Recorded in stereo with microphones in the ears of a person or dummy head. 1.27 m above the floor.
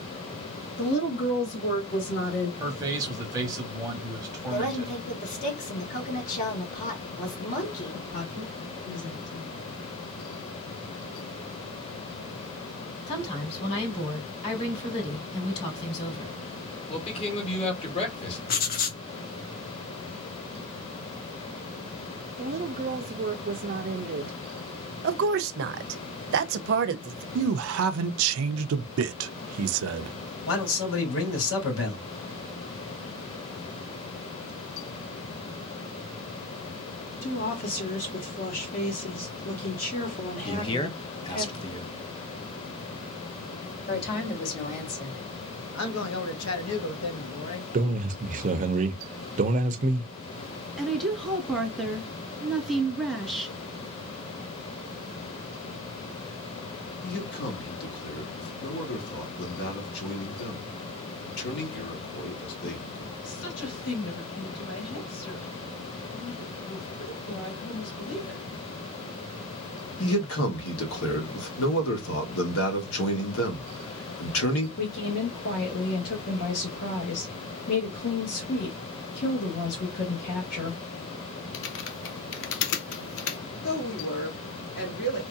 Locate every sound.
0.8 s a woman speaking: 65° left (ahead or behind), 1.4 m; by 2.5 s 55° left (ahead or behind), 2.5 m
2.6 s a man speaking: 10° right (ahead or behind), 1.2 m
4.5 s a woman speaking: 45° left (ahead or behind), 2.0 m
7.9 s a woman speaking: 50° left (ahead or behind), 2.5 m
13.1 s a woman speaking: 35° left (ahead or behind), 3.5 m
16.9 s a man speaking: 35° left (ahead or behind), 2 m
18.5 s writing: 40° left (ahead or behind), 0.7 m
22.4 s a woman speaking: 50° right (ahead or behind), 0.6 m
25.0 s a woman speaking: 60° right (ahead or behind), 0.6 m
27.4 s a man speaking: 80° right, 0.5 m
30.5 s a man speaking: 75° left (ahead or behind), 2.5 m
37.2 s a woman speaking: 45° left (ahead or behind), 1.1 m
40.5 s a man speaking: 25° left (ahead or behind), 0.9 m
43.9 s a woman speaking: 60° left (ahead or behind), 3 m
45.7 s a man speaking: 75° left (ahead or behind), 0.9 m
47.7 s a man speaking: 40° right (ahead or behind), 0.6 m
50.8 s a woman speaking: centre (ahead or behind), 1.3 m
57.0 s a man speaking: 60° left (ahead or behind), 2 m
63.2 s a woman speaking: 70° left (ahead or behind), 2.5 m
70.0 s a man speaking: 80° left, 1.3 m
74.8 s a woman speaking: 50° left (ahead or behind), 2.0 m
81.5 s typing on a keyboard: 70° left (ahead or behind), 0.7 m
83.6 s a woman speaking: 55° left (ahead or behind), 3 m